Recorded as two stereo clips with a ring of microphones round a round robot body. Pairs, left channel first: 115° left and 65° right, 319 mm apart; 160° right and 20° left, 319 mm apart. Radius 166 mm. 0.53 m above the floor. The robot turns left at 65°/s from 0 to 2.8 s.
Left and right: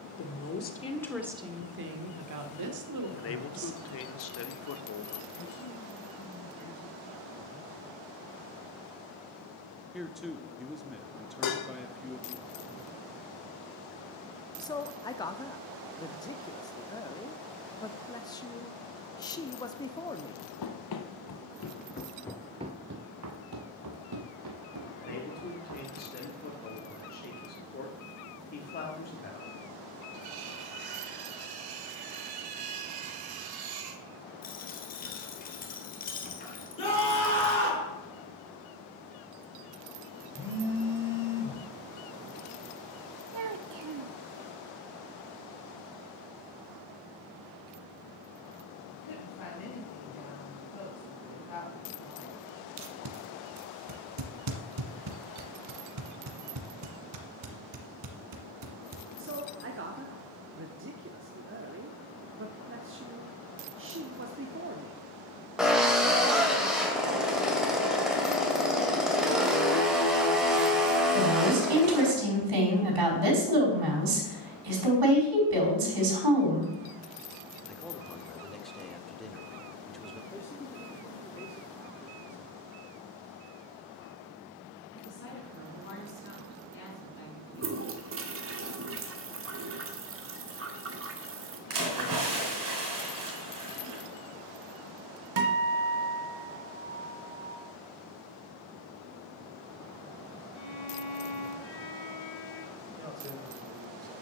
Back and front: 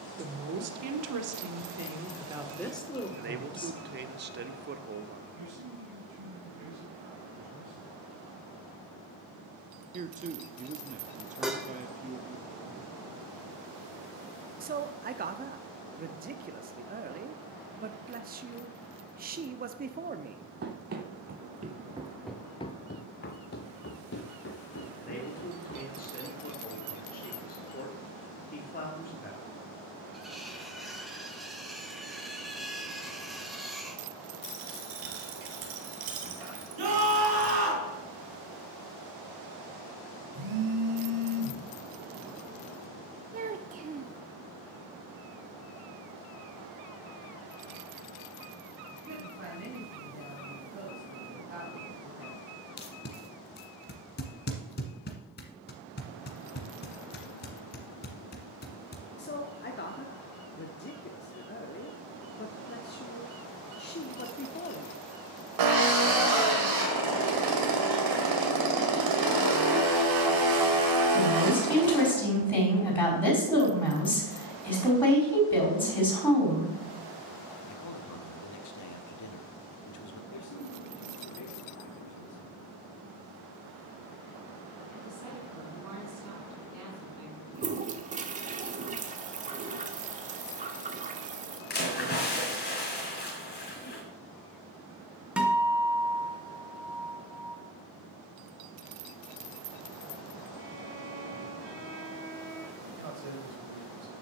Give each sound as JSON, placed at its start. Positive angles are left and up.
{"t": 0.2, "sound": "a woman speaking", "azimuth_deg": 85, "distance_m": 1.5}
{"t": 3.2, "sound": "a man speaking", "azimuth_deg": 75, "distance_m": 1.0}
{"t": 5.3, "sound": "a man speaking", "azimuth_deg": 35, "distance_m": 6.5}
{"t": 9.9, "sound": "a man speaking", "azimuth_deg": 20, "distance_m": 0.6}
{"t": 11.4, "sound": "dishes clattering", "azimuth_deg": 110, "distance_m": 1.5}
{"t": 14.6, "sound": "a man speaking", "azimuth_deg": 50, "distance_m": 0.7}
{"t": 20.6, "sound": "running footsteps", "azimuth_deg": 80, "distance_m": 1.2}
{"t": 25.0, "sound": "a man speaking", "azimuth_deg": 155, "distance_m": 1.6}
{"t": 30.1, "sound": "cutlery clinking", "azimuth_deg": -65, "distance_m": 1.3}
{"t": 34.4, "sound": "a dropped coin", "azimuth_deg": 50, "distance_m": 2.5}
{"t": 36.8, "sound": "a scream", "azimuth_deg": 40, "distance_m": 7.0}
{"t": 40.3, "sound": "a phone buzzing", "azimuth_deg": 15, "distance_m": 1.5}
{"t": 43.3, "sound": "a child speaking", "azimuth_deg": -40, "distance_m": 0.5}
{"t": 48.9, "sound": "a woman speaking", "azimuth_deg": 85, "distance_m": 4.5}
{"t": 52.8, "sound": "tape being pulled", "azimuth_deg": -95, "distance_m": 1.4}
{"t": 59.2, "sound": "a man speaking", "azimuth_deg": -110, "distance_m": 1.0}
{"t": 65.6, "sound": "a drill", "azimuth_deg": 20, "distance_m": 2.5}
{"t": 71.1, "sound": "a woman speaking", "azimuth_deg": -75, "distance_m": 5.0}
{"t": 77.7, "sound": "a man speaking", "azimuth_deg": -160, "distance_m": 1.3}
{"t": 80.3, "sound": "a man speaking", "azimuth_deg": -165, "distance_m": 1.3}
{"t": 84.9, "sound": "a woman speaking", "azimuth_deg": 55, "distance_m": 5.5}
{"t": 87.5, "sound": "a toilet flushing", "azimuth_deg": -35, "distance_m": 1.4}
{"t": 91.7, "sound": "a splash", "azimuth_deg": -95, "distance_m": 4.0}
{"t": 95.4, "sound": "a guitar", "azimuth_deg": -65, "distance_m": 1.7}
{"t": 100.5, "sound": "a violin", "azimuth_deg": 35, "distance_m": 6.5}
{"t": 102.8, "sound": "a man speaking", "azimuth_deg": 10, "distance_m": 3.5}